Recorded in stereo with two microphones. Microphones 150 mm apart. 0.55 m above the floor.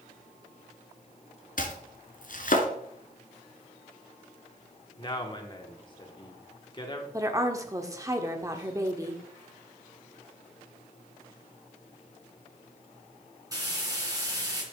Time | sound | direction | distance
1.6 | chopping | 65° left (ahead or behind) | 1.3 m
5.0 | a man speaking | 30° left (ahead or behind) | 1.5 m
7.1 | a woman speaking | 20° right (ahead or behind) | 1.1 m
13.5 | frying | 25° right (ahead or behind) | 3 m